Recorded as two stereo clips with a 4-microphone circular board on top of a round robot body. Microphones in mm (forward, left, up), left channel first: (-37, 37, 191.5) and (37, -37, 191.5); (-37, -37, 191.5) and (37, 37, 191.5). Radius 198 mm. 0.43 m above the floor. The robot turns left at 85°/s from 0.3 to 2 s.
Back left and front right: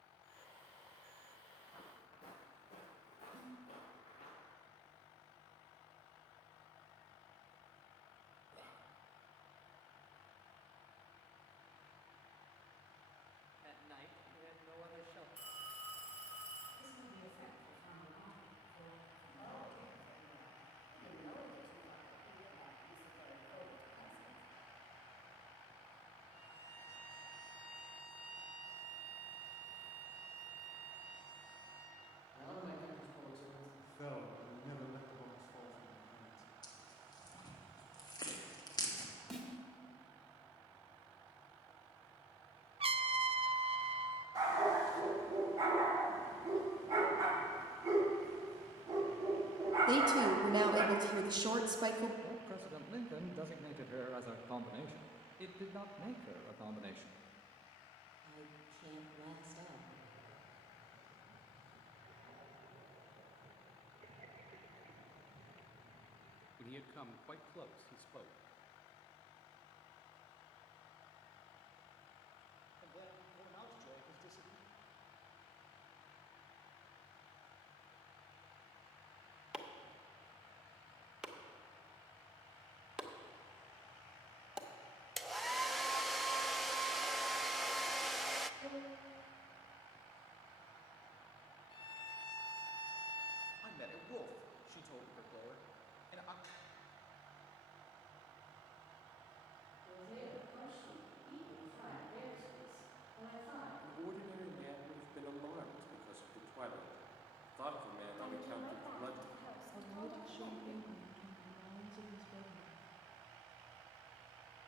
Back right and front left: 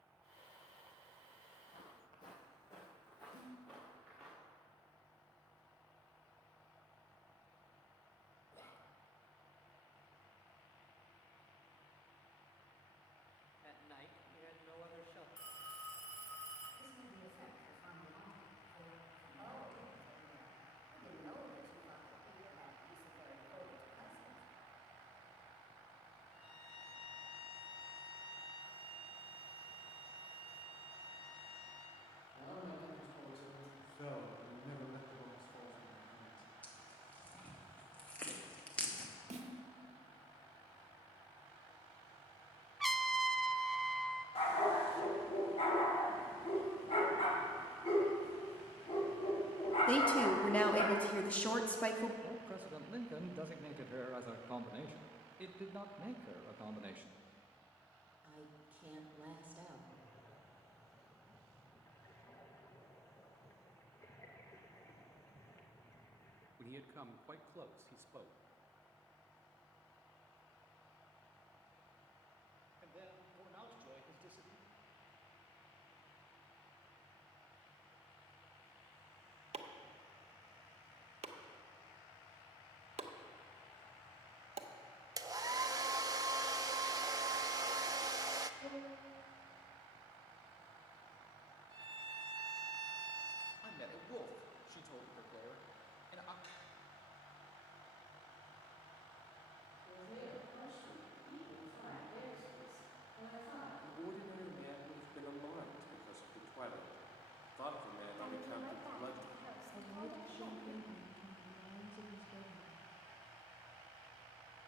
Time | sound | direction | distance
1.5 | footsteps | 110° right | 1.1 m
3.3 | a snare drum | 175° left | 2 m
8.5 | whispering | 95° right | 1.0 m
13.6 | a man speaking | 90° right | 1.2 m
15.4 | a phone ringing | 165° left | 2.5 m
16.8 | a woman speaking | 140° left | 3 m
19.4 | a woman speaking | 115° left | 2 m
26.3 | a violin | 150° left | 3 m
32.3 | a man speaking | 145° right | 3 m
33.8 | a man speaking | 170° right | 1.9 m
36.6 | tearing paper | 155° left | 1.7 m
39.3 | a snare drum | 45° left | 1.0 m
42.8 | a trumpet | 45° right | 0.5 m
44.4 | a dog barking | 105° right | 1.4 m
49.9 | a woman speaking | 65° right | 1.1 m
52.2 | a man speaking | 5° right | 0.9 m
58.2 | a woman speaking | 25° right | 1.2 m
59.9 | breathing | 70° right | 0.5 m
66.6 | a man speaking | 75° left | 0.7 m
72.8 | a man speaking | 110° left | 1.5 m
79.5 | chopping | 40° left | 0.8 m
85.2 | a hair dryer | 45° left | 0.6 m
88.6 | a violin | 100° right | 1.6 m
91.7 | a violin | 90° left | 1.2 m
93.6 | a man speaking | 175° right | 1.0 m
96.4 | tapping | 165° right | 2.5 m
99.8 | a man speaking | 125° right | 3 m
103.8 | a man speaking | 95° right | 1.5 m
108.2 | a woman speaking | 100° left | 1.8 m
109.7 | a woman speaking | 115° right | 1.2 m